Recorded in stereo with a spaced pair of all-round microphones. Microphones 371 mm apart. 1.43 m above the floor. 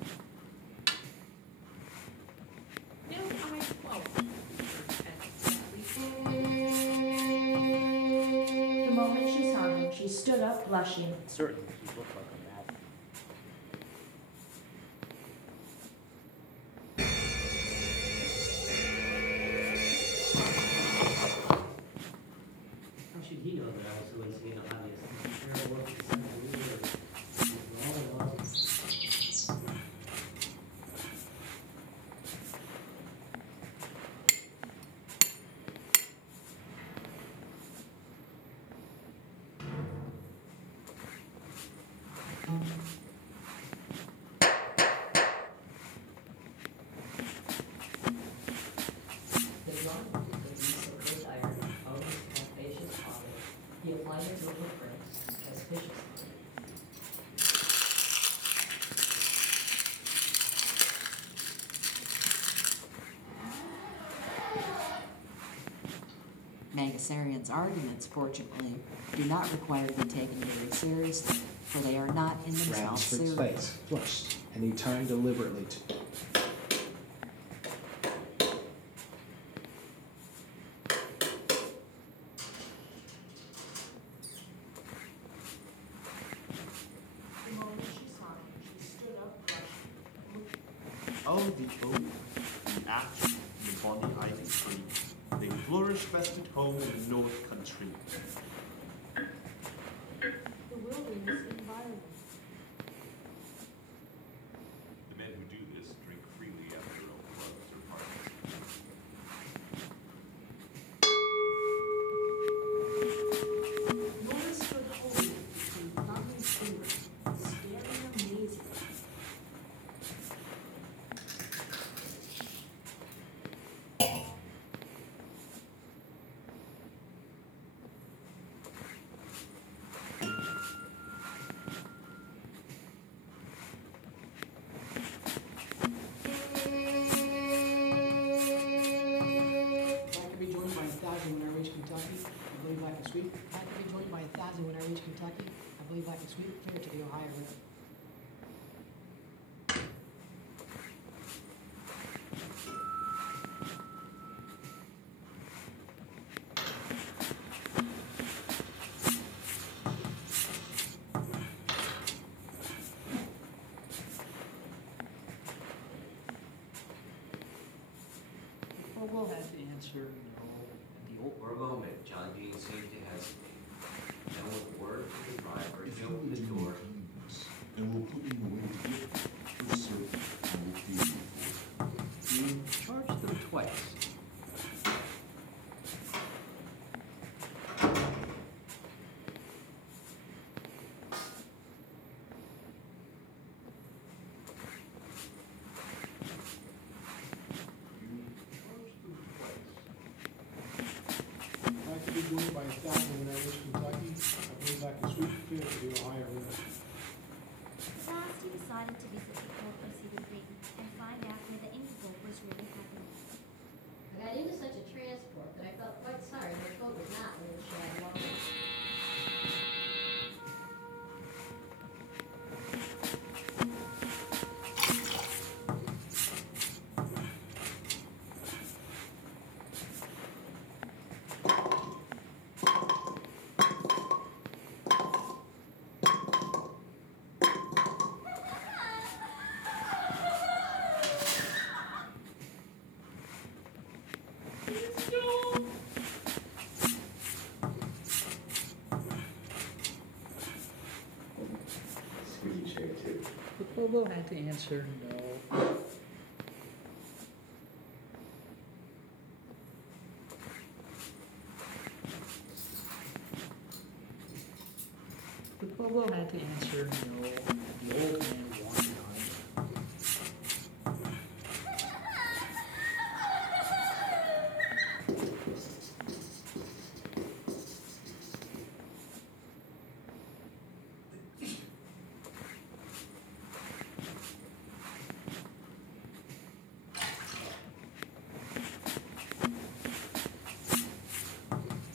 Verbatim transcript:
The moment she saw him, she stood up, blushing. Certainly, he looked like a madman. How should he know that I was so insane a hobbyist? I'm sure I worked for some leader. All along. He applied it to little prints as fishes. Mangasarian's arguments, fortunately, do not require to be taken very seriously, for they are not in themselves serious. Place, flushed, and he turned deliberately to Oh, the oak, the ash, the bonny ivy tree, they flourish best at home in the North Country. The wilderness environment. The men who do this drink freely at their own clubs or parties. Nora stood holding between Tommy's fingers, staring amazingly. Sweep. That could be joined by a thousand when I reach Kentucky. I believe I can sweep clear to the Ohio River. Well, we'll have to answer no at the old. For a moment, John Dean seemed to hesitate. Then with word to the driver, he opened the door. And we'll put you away to get for certain. I will pay you for it. You charged them twice. Joined by a thousand when I reach Kentucky, I believe I can sweep clear to the Ohio River. At last he decided to visit the court as he would written and find out where the interval was really happening. I got into such a transport that I felt quite sorry my coat was not where the shad was. Well, we'll have to answer no. Well, we'll have to answer no. The old man wanted on it.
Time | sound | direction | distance
0.9 | a snare drum | 45° right (ahead or behind) | 0.7 m
3.1 | a woman speaking | 30° left (ahead or behind) | 2 m
6.0 | a violin | 15° right (ahead or behind) | 1.7 m
8.8 | a woman speaking | 70° right (ahead or behind) | 1.1 m
11.3 | a man speaking | 5° left (ahead or behind) | 1.0 m
17.0 | an alarm | 25° left (ahead or behind) | 2.5 m
20.3 | a zipper | 60° left (ahead or behind) | 0.6 m
23.1 | a man speaking | 50° right (ahead or behind) | 2 m
28.4 | a bird | 40° left (ahead or behind) | 2 m
34.3 | hammering | 60° right (ahead or behind) | 0.5 m
36.6 | a sliding door | 15° left (ahead or behind) | 2.5 m
42.5 | a piano | 40° right (ahead or behind) | 0.9 m
44.4 | a gunshot | 25° left (ahead or behind) | 0.5 m
49.6 | a man speaking | 70° right (ahead or behind) | 5 m
55.0 | cutlery clinking | 40° left (ahead or behind) | 3 m
57.4 | chopping | 40° left (ahead or behind) | 0.6 m
63.1 | a zipper | 80° left | 6 m
66.7 | a woman speaking | 55° left (ahead or behind) | 0.8 m
72.7 | a man speaking | 10° right (ahead or behind) | 0.7 m
75.9 | hammering | 35° left (ahead or behind) | 1.7 m
82.4 | a cupboard door | 50° right (ahead or behind) | 5.5 m
84.2 | a bird | 45° right (ahead or behind) | 1.7 m
87.4 | a woman speaking | 75° right (ahead or behind) | 2.5 m
89.5 | tapping | 35° left (ahead or behind) | 1.3 m
91.2 | a man speaking | 70° left (ahead or behind) | 0.9 m
98.1 | ticking | 75° left (ahead or behind) | 1.7 m
100.7 | a woman speaking | 5° left (ahead or behind) | 2 m
105.1 | a man speaking | 70° right (ahead or behind) | 1.2 m
111.0 | a bell | 20° left (ahead or behind) | 1.5 m
114.2 | a woman speaking | 55° right (ahead or behind) | 1.9 m
121.2 | a crack | 45° right (ahead or behind) | 3.5 m
124.0 | a clunk | 15° left (ahead or behind) | 0.5 m
130.2 | a guitar | 20° right (ahead or behind) | 1.5 m
136.3 | a violin | 25° left (ahead or behind) | 1.0 m
140.1 | a man speaking | 65° left (ahead or behind) | 1.0 m
143.4 | a man speaking | 65° right (ahead or behind) | 0.9 m
149.7 | snoring | 65° left (ahead or behind) | 1.9 m
152.7 | a guitar | 50° left (ahead or behind) | 4.5 m
156.6 | a dropped coin | 60° right (ahead or behind) | 3 m
163.1 | a whoosh | 5° right (ahead or behind) | 2.5 m
168.8 | a man speaking | 75° left (ahead or behind) | 0.9 m
171.4 | a man speaking | 55° right (ahead or behind) | 4.5 m
175.8 | a man speaking | 75° right (ahead or behind) | 1.4 m
182.3 | a man speaking | 50° right (ahead or behind) | 0.9 m
184.8 | a door slam | 55° left (ahead or behind) | 5.5 m
191.1 | a snare drum | 60° right (ahead or behind) | 1.4 m
197.9 | a man speaking | 65° left (ahead or behind) | 3.5 m
201.8 | a man speaking | 5° right (ahead or behind) | 2.5 m
208.0 | a woman speaking | 50° right (ahead or behind) | 0.8 m
214.1 | a woman speaking | 80° left | 5.5 m
218.2 | a buzzer | 25° right (ahead or behind) | 1.8 m
220.4 | a trumpet | 80° left | 2 m
224.8 | a splash | 55° left (ahead or behind) | 0.8 m
231.4 | knocking | 30° left (ahead or behind) | 0.7 m
238.2 | laughter | 75° left (ahead or behind) | 4 m
241.0 | a splash | 75° right (ahead or behind) | 1.4 m
244.7 | crying | 20° left (ahead or behind) | 2.5 m
251.4 | a squeak | 75° left (ahead or behind) | 5.5 m
253.6 | a man speaking | 25° right (ahead or behind) | 0.7 m
255.5 | a thud | 75° right (ahead or behind) | 4.5 m
262.5 | cutlery clinking | 35° left (ahead or behind) | 4.5 m
265.6 | a man speaking | 40° right (ahead or behind) | 1.0 m
271.6 | laughter | 75° left (ahead or behind) | 1.6 m
275.1 | writing | 65° right (ahead or behind) | 1.4 m
281.1 | a sneeze | 50° right (ahead or behind) | 2 m
286.9 | a splash | 65° right (ahead or behind) | 3.5 m